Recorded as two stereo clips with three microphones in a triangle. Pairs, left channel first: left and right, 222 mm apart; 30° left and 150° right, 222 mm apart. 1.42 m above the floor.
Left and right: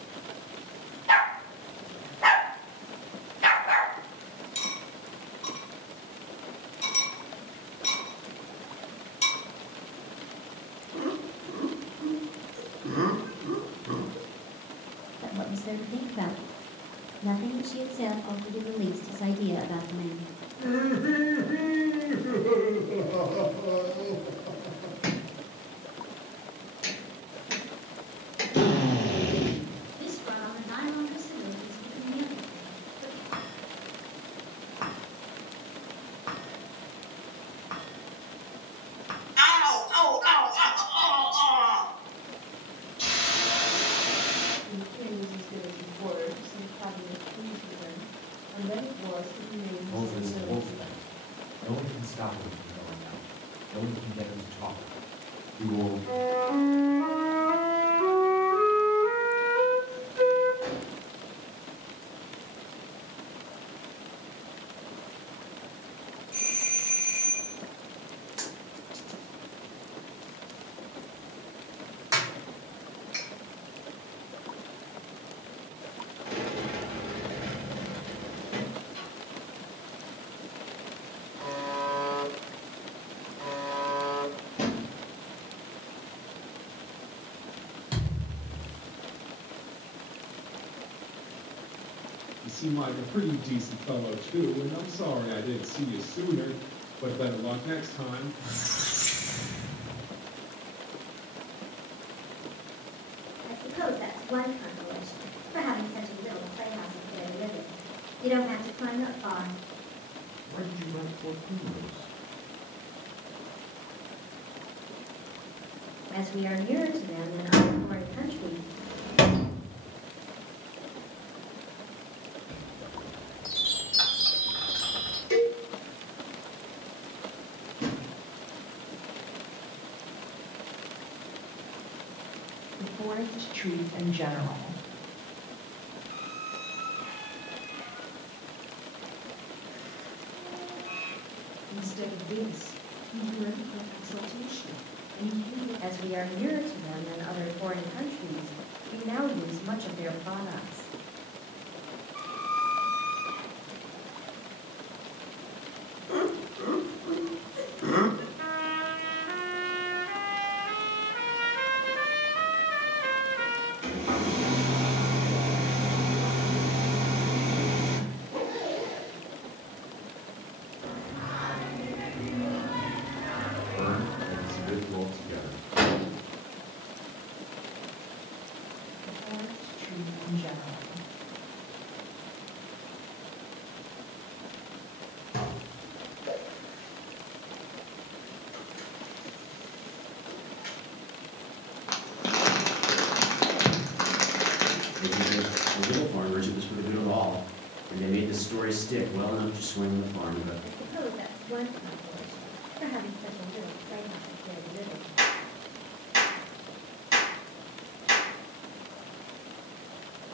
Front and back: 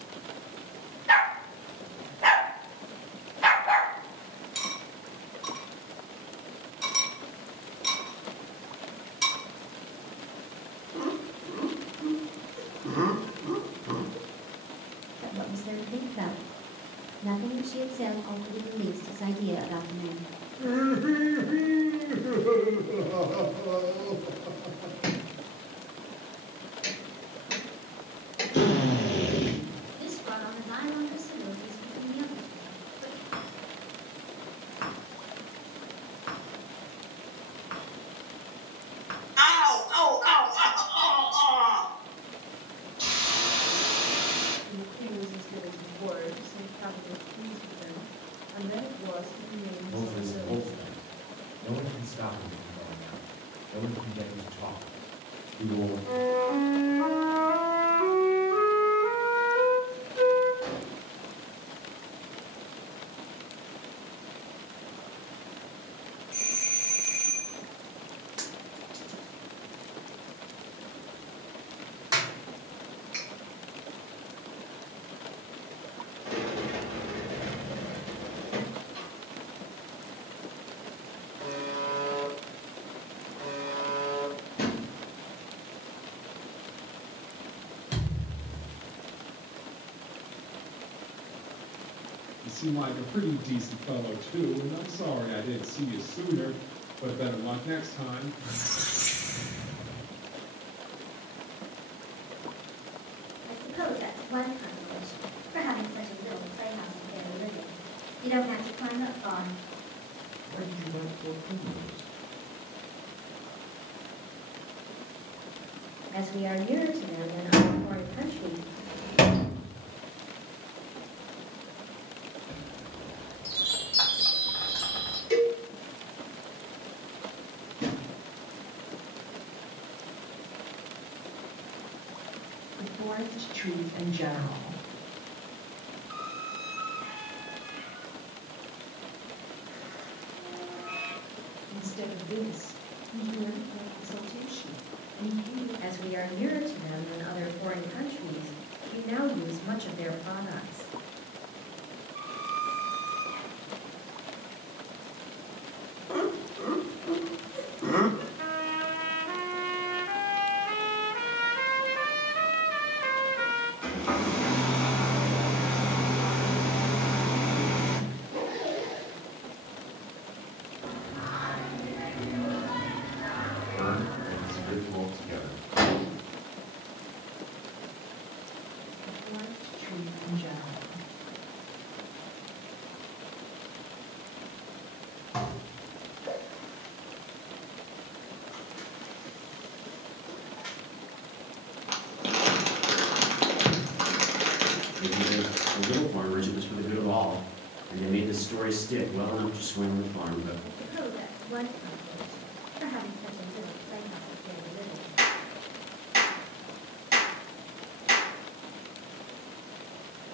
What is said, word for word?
What was there to think about? Nothing that she had said altered in the least his idea about the man. This brought on a nylon possibilities between the others. Ow! Ow! Ow! Ow! Ow! Ow! The king was as good as his word, so probably was pleased with him, and then it was that the name was Wolf is Wolfsbane. No one can stop him from going out. No one can get him to talk. He will... You seem like a pretty decent fellow, too, and I'm sorry I didn't see you sooner, but better luck next time. I suppose that's one consolation for having such a little playhouse up there to live in. You don't have to climb up far. Why did you write for Primrose? As we are nearer to them than our foreign country. Forest trees in general. Instead of this, we learned by consultation, and you... As we are nearer to them than other foreign countries, we now use much of their products. In general. Maybe the, the little farmers, it was for the good of all, and they made the story stick well enough to swing the farm, but... I suppose that's one consolation for having such a little playhouse up there to live in.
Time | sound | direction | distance
1.1 | a dog barking | 145° right | 1.4 m
4.5 | cutlery clinking | 120° left | 0.5 m
10.9 | laughter | 110° right | 0.6 m
15.2 | a woman speaking | 155° left | 0.6 m
20.6 | laughter | 140° left | 1.1 m
25.0 | chopping | 95° left | 1.5 m
28.5 | a drill | 60° left | 0.6 m
30.0 | a woman speaking | 125° right | 1.0 m
33.3 | a chime | 165° right | 0.8 m
39.4 | a shout | 135° left | 1.1 m
43.0 | a hiss | 150° left | 0.9 m
44.7 | a woman speaking | 160° right | 0.7 m
49.9 | a man speaking | 170° right | 1.2 m
56.0 | a flute | 140° right | 0.9 m
60.6 | an explosion | 20° right | 1.1 m
66.3 | a doorbell | 45° left | 0.8 m
68.4 | a dropped coin | 125° right | 0.7 m
73.1 | cutlery clinking | 165° right | 1.5 m
76.2 | a rattle | 130° right | 1.4 m
81.4 | a buzzer | straight behind | 1.7 m
84.6 | a drawer | 50° left | 0.7 m
87.9 | a thud | 135° right | 0.8 m
92.4 | a man speaking | 155° left | 1.5 m
98.4 | a squeak | 110° left | 0.8 m
103.5 | a woman speaking | 170° right | 1.3 m
110.5 | a man speaking | 125° right | 1.4 m
116.1 | a woman speaking | 175° left | 1.3 m
117.5 | a door slam | 75° left | 0.8 m
122.5 | a chime | 110° left | 1.0 m
125.3 | a cowbell | 100° left | 1.2 m
127.8 | a drawer | 140° right | 1.6 m
132.8 | a woman speaking | 175° right | 0.8 m
136.1 | a squeak | 70° right | 0.9 m
141.7 | a woman speaking | 90° left | 1.0 m
145.8 | a woman speaking | 10° right | 0.7 m
152.2 | a squeak | 160° left | 1.2 m
156.1 | laughter | 110° left | 0.7 m
158.4 | a trumpet | 115° right | 0.5 m
163.8 | a hair dryer | 50° right | 1.0 m
168.1 | a zipper | 155° right | 1.6 m
170.8 | singing | 85° left | 0.9 m
173.8 | a man speaking | 110° left | 1.5 m
175.8 | an explosion | 20° right | 1.0 m
179.0 | a woman speaking | 155° right | 1.3 m
185.3 | dishes clattering | 115° left | 0.8 m
191.9 | crumpling | 165° left | 0.5 m
195.0 | a man speaking | 130° right | 1.4 m
200.6 | a woman speaking | 145° right | 0.5 m
205.2 | a clap | 105° right | 1.0 m